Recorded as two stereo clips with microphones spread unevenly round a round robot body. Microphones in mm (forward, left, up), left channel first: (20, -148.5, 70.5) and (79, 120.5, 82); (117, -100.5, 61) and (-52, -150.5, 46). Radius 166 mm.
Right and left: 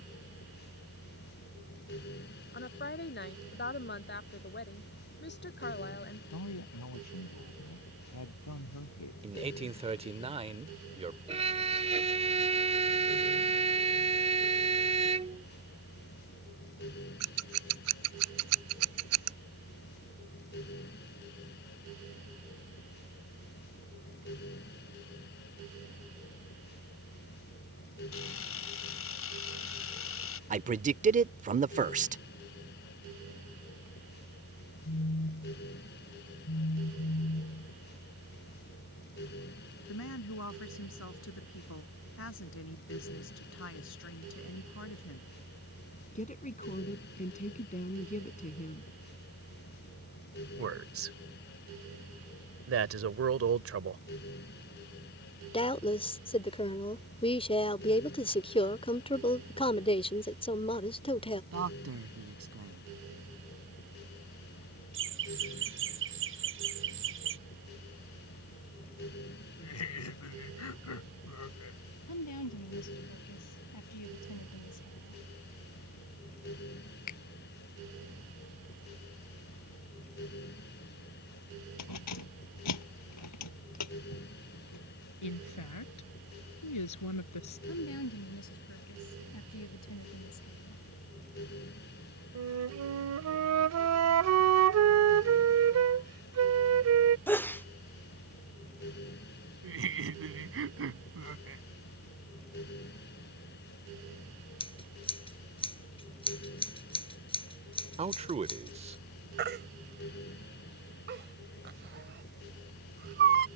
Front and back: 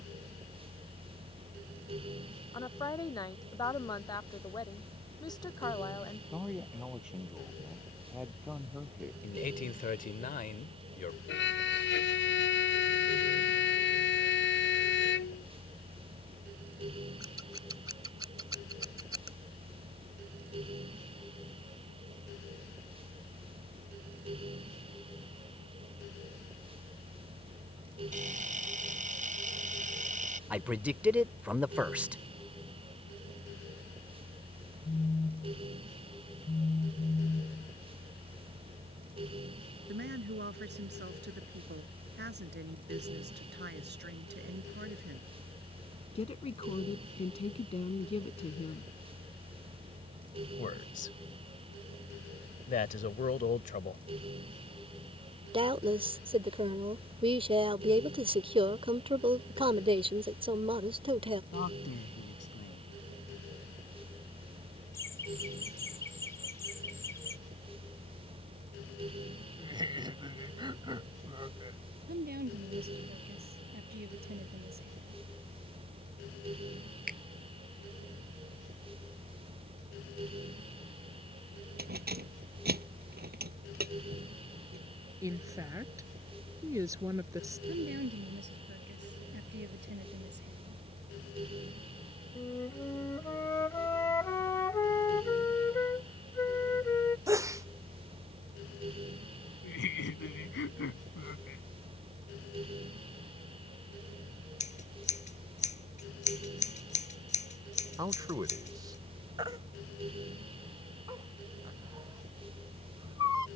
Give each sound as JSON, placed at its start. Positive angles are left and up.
{"t": 2.5, "sound": "a woman speaking", "azimuth_deg": -50}
{"t": 6.3, "sound": "a man speaking", "azimuth_deg": -80}
{"t": 9.2, "sound": "a man speaking", "azimuth_deg": 15}
{"t": 11.3, "sound": "a violin", "azimuth_deg": 10}
{"t": 17.2, "sound": "scissors", "azimuth_deg": 120}
{"t": 28.1, "sound": "a camera shutter", "azimuth_deg": -130}
{"t": 30.5, "sound": "a man speaking", "azimuth_deg": 125}
{"t": 34.9, "sound": "a phone buzzing", "azimuth_deg": -65}
{"t": 39.9, "sound": "a woman speaking", "azimuth_deg": -150}
{"t": 46.1, "sound": "a woman speaking", "azimuth_deg": -40}
{"t": 50.6, "sound": "a man speaking", "azimuth_deg": 55}
{"t": 55.5, "sound": "a woman speaking", "azimuth_deg": -155}
{"t": 61.5, "sound": "a man speaking", "azimuth_deg": 45}
{"t": 64.9, "sound": "laughter", "azimuth_deg": 90}
{"t": 69.6, "sound": "laughter", "azimuth_deg": -105}
{"t": 72.1, "sound": "a woman speaking", "azimuth_deg": -135}
{"t": 77.1, "sound": "a finger snap", "azimuth_deg": -130}
{"t": 81.8, "sound": "keys jangling", "azimuth_deg": -135}
{"t": 85.2, "sound": "a woman speaking", "azimuth_deg": -90}
{"t": 87.7, "sound": "a woman speaking", "azimuth_deg": -145}
{"t": 92.3, "sound": "a flute", "azimuth_deg": 95}
{"t": 97.3, "sound": "a sneeze", "azimuth_deg": -165}
{"t": 99.6, "sound": "laughter", "azimuth_deg": 40}
{"t": 104.6, "sound": "scissors", "azimuth_deg": -30}
{"t": 108.0, "sound": "a man speaking", "azimuth_deg": 140}
{"t": 109.4, "sound": "a baby crying", "azimuth_deg": 130}